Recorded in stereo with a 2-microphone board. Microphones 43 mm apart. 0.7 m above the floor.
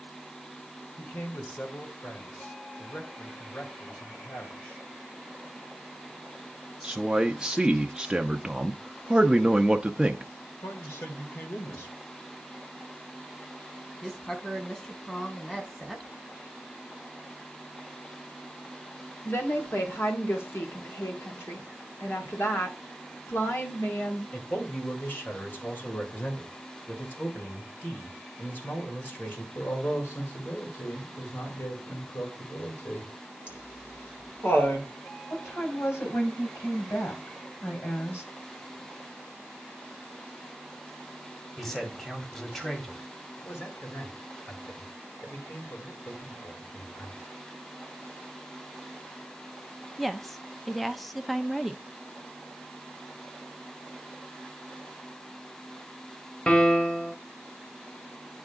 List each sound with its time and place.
1.0 s a man speaking: 50° left (ahead or behind), 2.5 m
6.8 s a man speaking: 15° right (ahead or behind), 0.6 m
10.6 s a man speaking: 75° left (ahead or behind), 2 m
14.0 s a woman speaking: 10° left (ahead or behind), 2.5 m
19.2 s a woman speaking: 65° left (ahead or behind), 2 m
24.3 s a man speaking: 45° left (ahead or behind), 2.5 m
29.6 s a man speaking: 65° left (ahead or behind), 2.5 m
33.5 s laughter: 60° left (ahead or behind), 3 m
35.3 s a woman speaking: 70° left (ahead or behind), 4 m
41.6 s a man speaking: 10° left (ahead or behind), 2.0 m
43.4 s a man speaking: 65° left (ahead or behind), 2.5 m
50.0 s a woman speaking: centre (ahead or behind), 0.6 m
56.5 s a piano: 25° left (ahead or behind), 0.8 m